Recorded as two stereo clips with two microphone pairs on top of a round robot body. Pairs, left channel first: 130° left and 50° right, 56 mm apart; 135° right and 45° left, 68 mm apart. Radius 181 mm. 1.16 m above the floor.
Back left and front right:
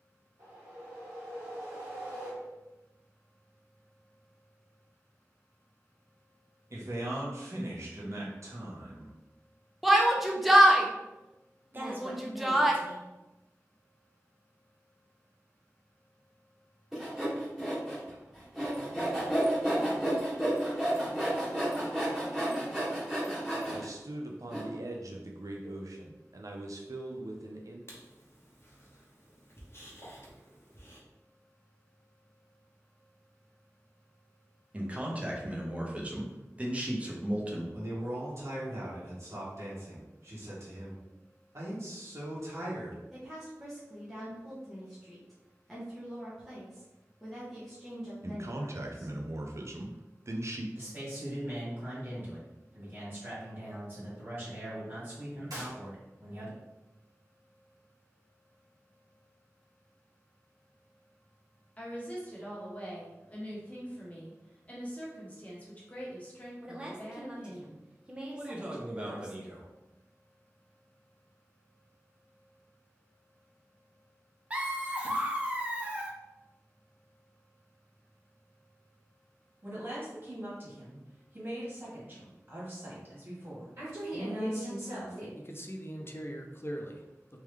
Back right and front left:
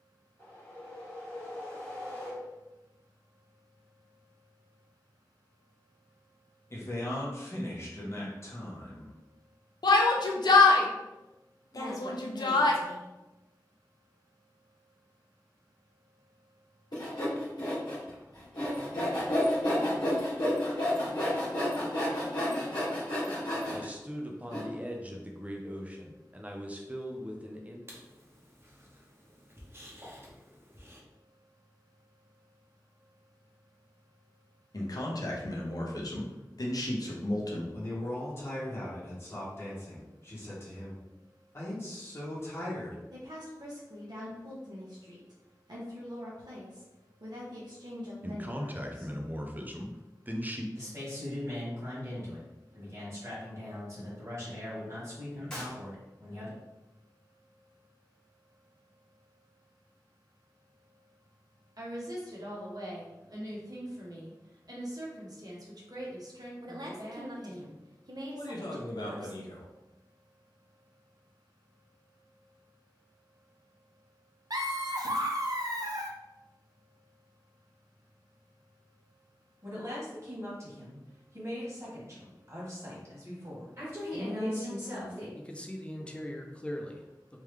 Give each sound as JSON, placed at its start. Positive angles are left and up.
{"t": 0.4, "sound": "a whoosh", "azimuth_deg": -70, "distance_m": 1.9}
{"t": 6.7, "sound": "a man speaking", "azimuth_deg": -85, "distance_m": 1.3}
{"t": 9.8, "sound": "a shout", "azimuth_deg": -135, "distance_m": 0.6}
{"t": 11.7, "sound": "a woman speaking", "azimuth_deg": -100, "distance_m": 0.9}
{"t": 16.9, "sound": "sawing", "azimuth_deg": -130, "distance_m": 1.5}
{"t": 23.7, "sound": "a man speaking", "azimuth_deg": -25, "distance_m": 0.5}
{"t": 27.9, "sound": "writing", "azimuth_deg": 95, "distance_m": 1.0}
{"t": 30.0, "sound": "a pop", "azimuth_deg": 100, "distance_m": 1.3}
{"t": 34.7, "sound": "a man speaking", "azimuth_deg": -115, "distance_m": 1.0}
{"t": 37.7, "sound": "a man speaking", "azimuth_deg": -80, "distance_m": 1.6}
{"t": 43.1, "sound": "a woman speaking", "azimuth_deg": 40, "distance_m": 1.0}
{"t": 48.2, "sound": "a man speaking", "azimuth_deg": -15, "distance_m": 0.7}
{"t": 50.8, "sound": "a man speaking", "azimuth_deg": 5, "distance_m": 1.9}
{"t": 55.5, "sound": "a gunshot", "azimuth_deg": -55, "distance_m": 1.3}
{"t": 61.8, "sound": "a woman speaking", "azimuth_deg": 70, "distance_m": 1.3}
{"t": 66.6, "sound": "a woman speaking", "azimuth_deg": 25, "distance_m": 0.7}
{"t": 68.3, "sound": "a man speaking", "azimuth_deg": -120, "distance_m": 0.9}
{"t": 74.5, "sound": "laughter", "azimuth_deg": 20, "distance_m": 0.7}
{"t": 79.6, "sound": "a woman speaking", "azimuth_deg": 5, "distance_m": 1.9}
{"t": 83.8, "sound": "a woman speaking", "azimuth_deg": -5, "distance_m": 1.6}
{"t": 85.4, "sound": "a man speaking", "azimuth_deg": 155, "distance_m": 0.7}